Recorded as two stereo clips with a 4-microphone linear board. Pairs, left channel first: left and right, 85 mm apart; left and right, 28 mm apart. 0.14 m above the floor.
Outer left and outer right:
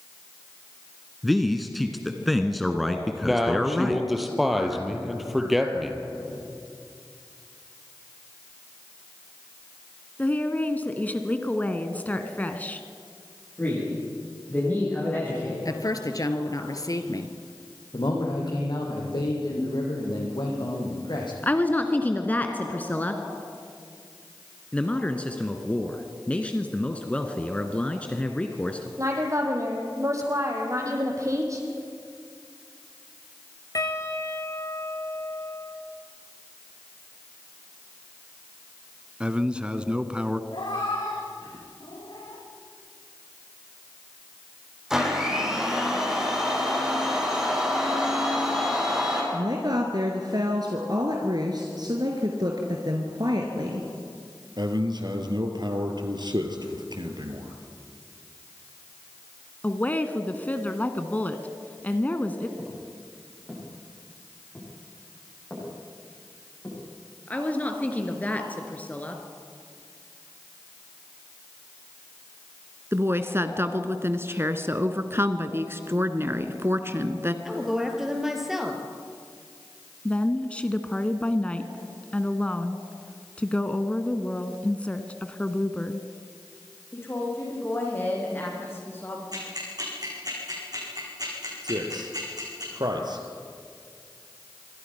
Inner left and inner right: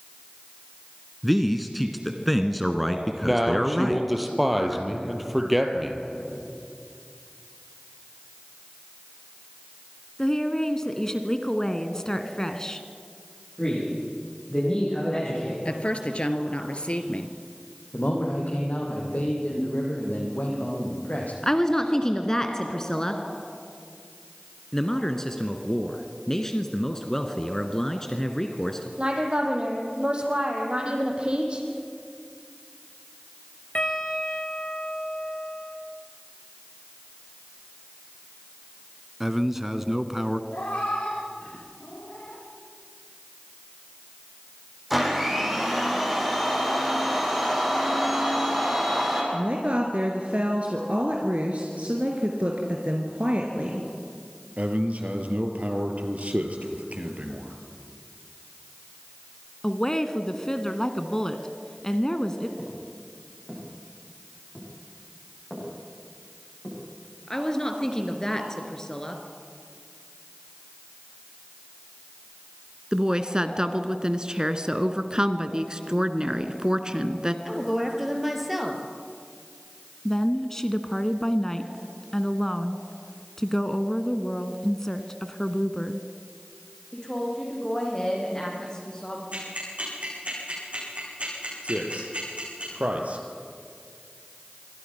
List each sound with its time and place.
1.2 s a man speaking: centre (ahead or behind), 1.3 m
3.2 s a man speaking: centre (ahead or behind), 3 m
10.2 s a woman speaking: 20° left (ahead or behind), 1.5 m
13.6 s a man speaking: 20° left (ahead or behind), 10 m
15.7 s a woman speaking: 45° left (ahead or behind), 2 m
17.9 s a man speaking: 60° left (ahead or behind), 6.5 m
21.4 s a woman speaking: 20° left (ahead or behind), 1.3 m
24.7 s a man speaking: 15° left (ahead or behind), 1.5 m
29.0 s a woman speaking: 35° right (ahead or behind), 4.5 m
33.8 s a piano: 45° left (ahead or behind), 3.5 m
39.2 s a man speaking: 10° right (ahead or behind), 1.0 m
40.5 s a cat meowing: 65° left (ahead or behind), 5.5 m
44.9 s a blender: 5° right (ahead or behind), 6.5 m
49.3 s a woman speaking: 55° right (ahead or behind), 2 m
54.6 s a man speaking: 55° right (ahead or behind), 3 m
59.6 s a woman speaking: 20° left (ahead or behind), 1.1 m
62.6 s footsteps: centre (ahead or behind), 10 m; by 66.9 s 30° left (ahead or behind), 13.5 m
67.3 s a woman speaking: 20° left (ahead or behind), 2.5 m
72.9 s a woman speaking: 30° right (ahead or behind), 1.4 m
77.5 s a woman speaking: 5° right (ahead or behind), 3.5 m
80.0 s a woman speaking: 15° left (ahead or behind), 1.1 m
86.9 s a woman speaking: 25° left (ahead or behind), 8 m
89.3 s ticking: 50° right (ahead or behind), 9.5 m
91.6 s a man speaking: 55° right (ahead or behind), 3.5 m